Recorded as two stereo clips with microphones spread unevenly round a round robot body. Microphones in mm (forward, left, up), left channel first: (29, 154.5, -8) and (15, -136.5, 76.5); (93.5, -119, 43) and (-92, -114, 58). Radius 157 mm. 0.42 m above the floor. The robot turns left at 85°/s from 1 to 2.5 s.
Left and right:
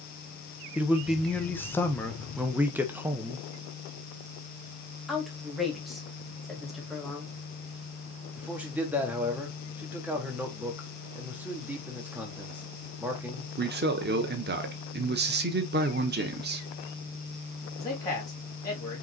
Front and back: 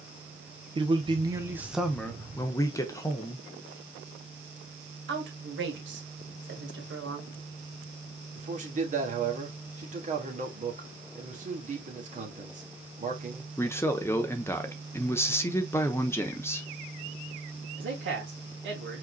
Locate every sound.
0.8 s a man speaking: 150° left, 0.9 m; by 3.5 s 20° left, 0.9 m
5.1 s a woman speaking: 170° left, 1.8 m
8.3 s a man speaking: 165° left, 1.6 m
13.6 s a man speaking: 45° right, 0.8 m
17.8 s a man speaking: 160° left, 2.5 m